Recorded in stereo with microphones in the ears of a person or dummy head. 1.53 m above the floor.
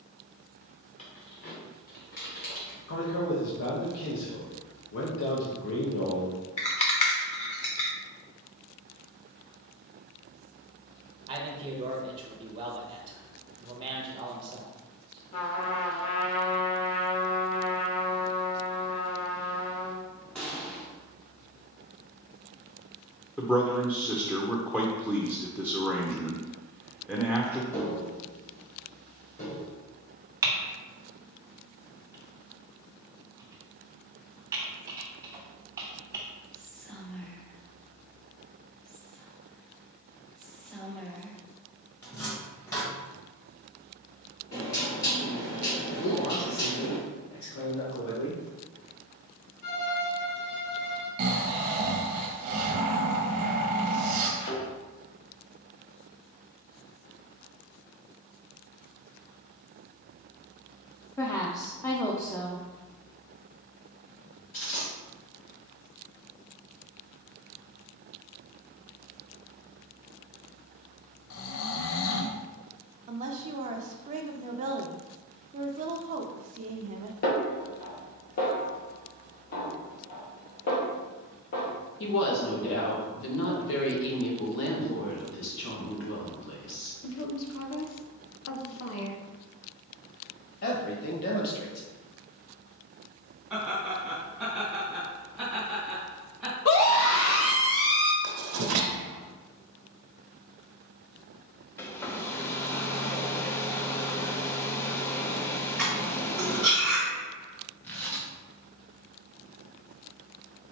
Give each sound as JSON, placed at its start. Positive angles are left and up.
{"t": 1.0, "sound": "keys jangling", "side_deg": 35, "distance_m": 1.0}
{"t": 2.9, "sound": "a man speaking", "side_deg": 70, "distance_m": 1.1}
{"t": 6.6, "sound": "a rattle", "side_deg": 35, "distance_m": 1.1}
{"t": 11.3, "sound": "a man speaking", "side_deg": -30, "distance_m": 1.0}
{"t": 15.3, "sound": "a trumpet", "side_deg": 35, "distance_m": 1.0}
{"t": 20.4, "sound": "a pop", "side_deg": 5, "distance_m": 1.5}
{"t": 23.4, "sound": "a man speaking", "side_deg": 10, "distance_m": 0.7}
{"t": 27.7, "sound": "tapping", "side_deg": 40, "distance_m": 1.2}
{"t": 30.4, "sound": "typing on a keyboard", "side_deg": -15, "distance_m": 0.6}
{"t": 36.5, "sound": "whispering", "side_deg": 5, "distance_m": 0.8}
{"t": 42.0, "sound": "a cupboard door", "side_deg": 15, "distance_m": 1.1}
{"t": 44.5, "sound": "knocking", "side_deg": 25, "distance_m": 2.0}
{"t": 46.0, "sound": "a man speaking", "side_deg": 80, "distance_m": 2.0}
{"t": 49.6, "sound": "a violin", "side_deg": 50, "distance_m": 1.6}
{"t": 51.2, "sound": "snoring", "side_deg": -40, "distance_m": 1.0}
{"t": 54.4, "sound": "a thud", "side_deg": 45, "distance_m": 1.2}
{"t": 61.2, "sound": "a woman speaking", "side_deg": 15, "distance_m": 0.5}
{"t": 64.5, "sound": "a dropped coin", "side_deg": 45, "distance_m": 1.9}
{"t": 71.3, "sound": "snoring", "side_deg": 80, "distance_m": 0.7}
{"t": 73.1, "sound": "a woman speaking", "side_deg": -35, "distance_m": 0.5}
{"t": 77.2, "sound": "a snare drum", "side_deg": 50, "distance_m": 1.5}
{"t": 82.0, "sound": "a woman speaking", "side_deg": 65, "distance_m": 1.6}
{"t": 87.0, "sound": "a woman speaking", "side_deg": 75, "distance_m": 0.8}
{"t": 90.6, "sound": "a man speaking", "side_deg": 55, "distance_m": 0.9}
{"t": 93.5, "sound": "laughter", "side_deg": -5, "distance_m": 2.0}
{"t": 96.7, "sound": "a scream", "side_deg": 75, "distance_m": 1.4}
{"t": 98.2, "sound": "writing", "side_deg": -60, "distance_m": 0.8}
{"t": 101.8, "sound": "a hair dryer", "side_deg": 15, "distance_m": 0.5}
{"t": 105.8, "sound": "cutlery clinking", "side_deg": 10, "distance_m": 1.0}
{"t": 107.8, "sound": "tearing paper", "side_deg": 10, "distance_m": 0.9}